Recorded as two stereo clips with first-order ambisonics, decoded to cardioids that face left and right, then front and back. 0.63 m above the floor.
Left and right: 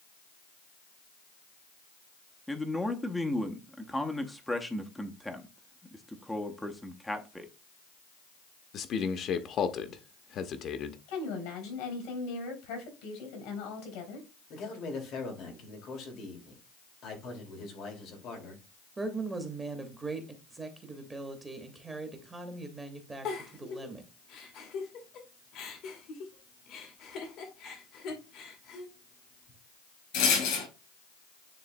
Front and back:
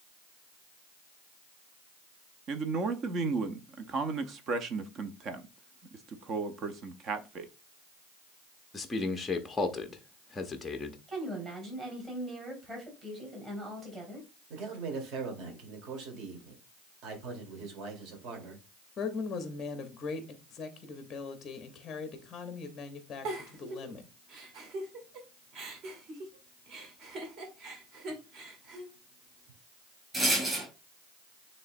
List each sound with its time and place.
2.5 s a man speaking: straight behind, 0.7 m
8.7 s a man speaking: 75° left, 0.6 m
11.1 s a woman speaking: 110° left, 3.5 m
14.5 s a man speaking: 140° left, 2.0 m
19.0 s a woman speaking: 35° right, 0.8 m
23.2 s a giggle: 135° left, 1.7 m
30.1 s a rattle: 100° left, 3.5 m